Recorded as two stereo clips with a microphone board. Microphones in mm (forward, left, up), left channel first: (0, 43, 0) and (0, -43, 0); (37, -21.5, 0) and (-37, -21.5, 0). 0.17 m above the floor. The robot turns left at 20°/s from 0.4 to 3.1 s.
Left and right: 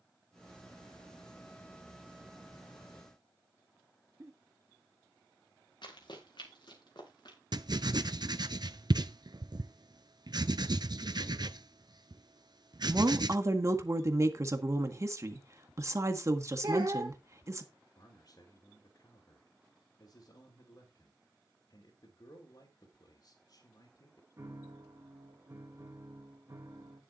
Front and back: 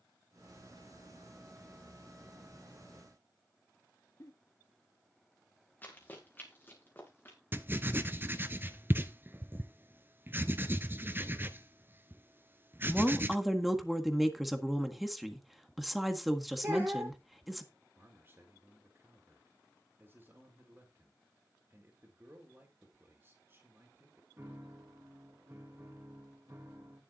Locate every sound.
4.2 s a giggle: 40° right, 1.5 m
5.8 s running footsteps: 65° left, 4 m; by 7.4 s 60° left, 5 m
7.5 s writing: 120° right, 0.8 m
12.9 s a woman speaking: 95° right, 1.7 m
16.6 s a child speaking: 125° right, 2 m
18.0 s a man speaking: 120° left, 3.5 m
24.4 s a piano: 135° right, 2 m